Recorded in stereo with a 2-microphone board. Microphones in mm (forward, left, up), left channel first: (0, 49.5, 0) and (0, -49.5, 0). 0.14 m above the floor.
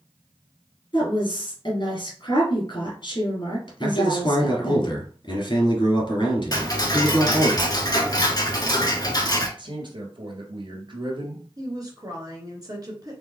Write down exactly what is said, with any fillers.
That was a nice crab you caught, she remarked, as After the Alice squire got down. older, and a family grew up around him, he was not always. It seems, therefore, that we are driven He was crying in such a pit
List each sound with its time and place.
0.9 s a woman speaking: 50° left (ahead or behind), 2 m
3.8 s a man speaking: 50° left (ahead or behind), 2 m
6.5 s ticking: 40° left (ahead or behind), 1.0 m
9.6 s a man speaking: 55° right (ahead or behind), 1.8 m
11.6 s a woman speaking: 40° right (ahead or behind), 2 m